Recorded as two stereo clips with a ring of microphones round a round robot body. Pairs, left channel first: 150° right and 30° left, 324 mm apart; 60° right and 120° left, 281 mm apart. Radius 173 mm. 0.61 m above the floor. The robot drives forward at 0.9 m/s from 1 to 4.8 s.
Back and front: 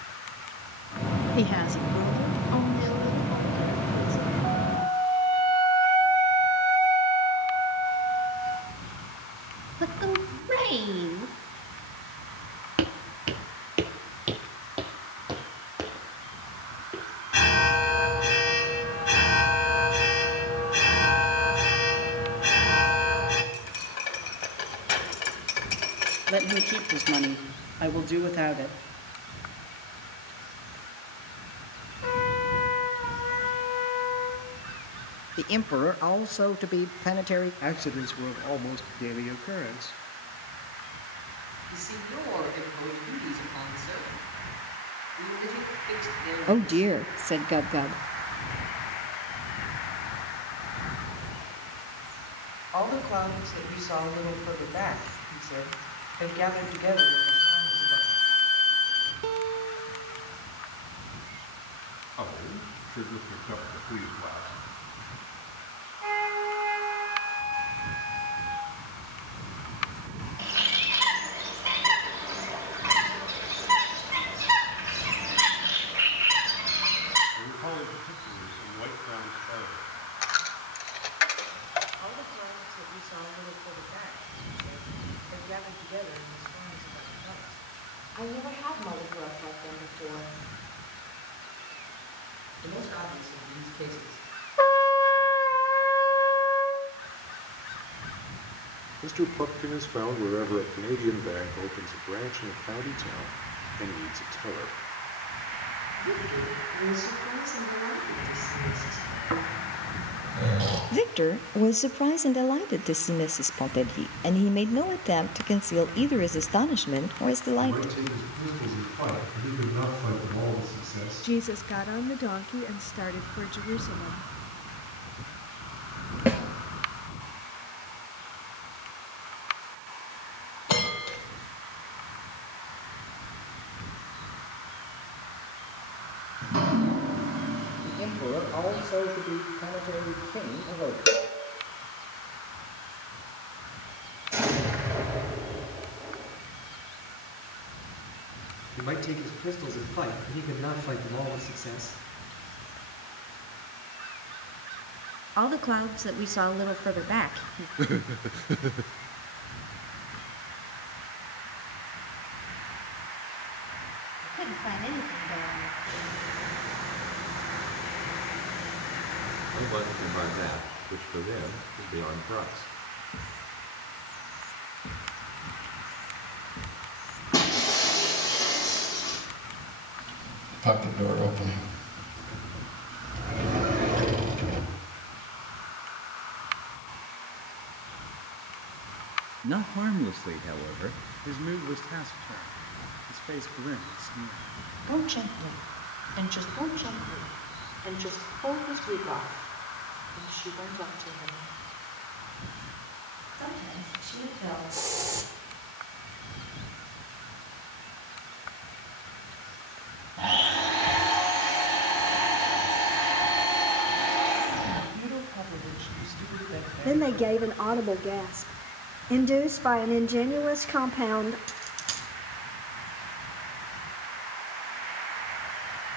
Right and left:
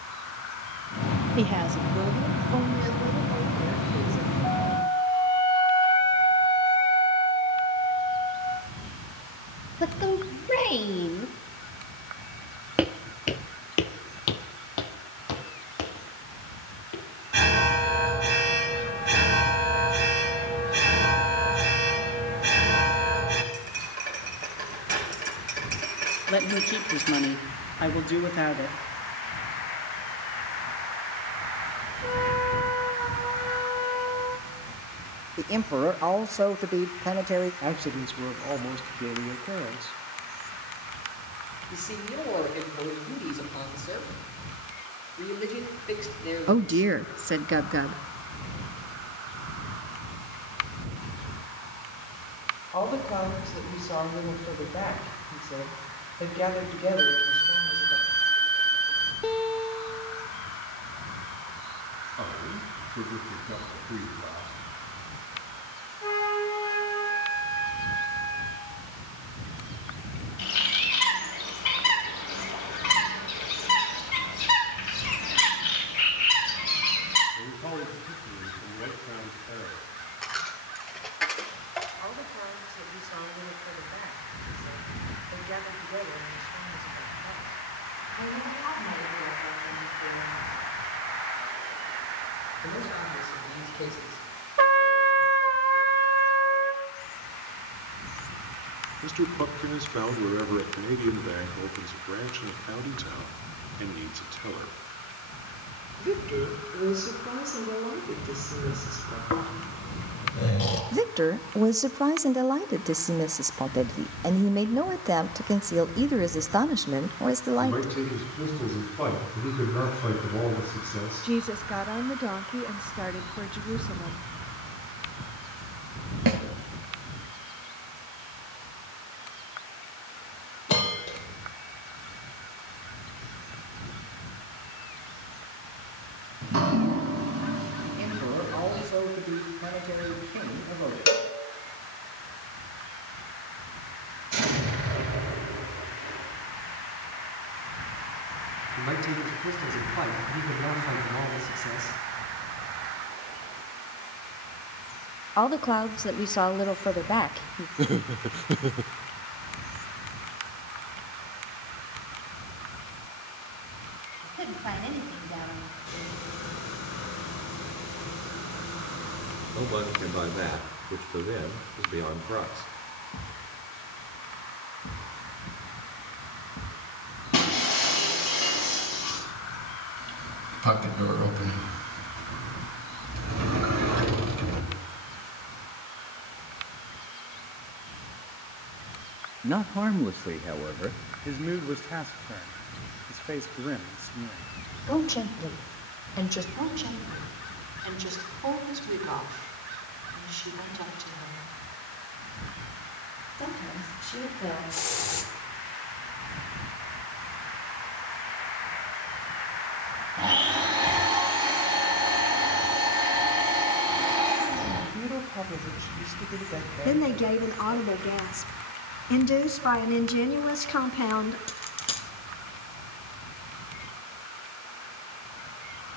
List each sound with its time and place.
1.4 s a woman speaking: 175° left, 0.7 m; by 5.0 s straight behind, 3.5 m
4.4 s a flute: 10° left, 2.5 m; by 8.6 s 15° left, 2.0 m
9.8 s a woman speaking: 5° right, 1.6 m
12.8 s footsteps: 40° left, 0.7 m; by 17.0 s 55° right, 3.5 m
17.3 s an alarm: 170° left, 2.5 m
23.5 s cutlery clinking: 175° right, 3 m
26.3 s a man speaking: 25° right, 1.5 m
32.0 s a trumpet: 175° right, 2 m
35.4 s a man speaking: 165° right, 0.6 m
37.6 s a man speaking: 175° left, 1.3 m
41.7 s a man speaking: straight ahead, 6 m
46.5 s a woman speaking: 95° left, 0.8 m
52.7 s a woman speaking: 130° right, 4 m
57.0 s a violin: straight behind, 0.7 m
59.2 s a guitar: 35° left, 2.5 m
62.2 s a man speaking: 175° left, 4.5 m
66.0 s a flute: 15° left, 3 m
70.4 s a bird: 50° right, 5 m
77.3 s a man speaking: 120° right, 3.5 m
80.2 s a dropped coin: 150° right, 1.4 m
82.0 s a woman speaking: 80° left, 4 m
88.2 s a woman speaking: 60° right, 8 m
92.6 s a man speaking: 20° right, 9 m
94.6 s a trumpet: 130° left, 0.8 m
99.0 s a man speaking: 110° left, 2.0 m
106.0 s a woman speaking: 60° left, 6.5 m
109.3 s snoring: 20° right, 2.5 m
110.9 s a woman speaking: 175° left, 0.6 m
117.6 s a man speaking: 25° left, 9 m
121.2 s a woman speaking: 160° right, 0.9 m
126.3 s a snare drum: 115° left, 3 m
130.7 s a bell: 115° right, 5 m
136.4 s dripping: 80° left, 4.5 m
137.8 s a man speaking: 130° left, 3 m
141.1 s a cowbell: 90° right, 1.9 m
144.3 s an explosion: 115° left, 5.5 m
148.8 s a man speaking: 155° left, 5 m
155.4 s a woman speaking: 10° left, 1.0 m
157.8 s laughter: 65° left, 0.6 m
164.2 s a woman speaking: 145° left, 4.5 m
165.8 s a hiss: 40° right, 9.5 m
169.6 s a man speaking: 75° left, 1.8 m
173.1 s a thud: 100° right, 8.5 m
177.3 s breaking glass: 70° right, 9.5 m
180.0 s a sliding door: 95° left, 3 m
189.4 s a man speaking: 40° left, 0.6 m
191.2 s a man speaking: 40° left, 1.2 m
194.9 s a woman speaking: 20° left, 2.5 m
196.6 s a woman speaking: 115° left, 5.5 m
203.4 s a woman speaking: 5° left, 10 m
204.7 s a hiss: 50° right, 2.5 m
210.2 s a blender: 45° left, 8.5 m
214.9 s a woman speaking: 40° left, 3 m
216.8 s a woman speaking: 50° right, 1.2 m
221.5 s a dropped coin: 10° left, 2 m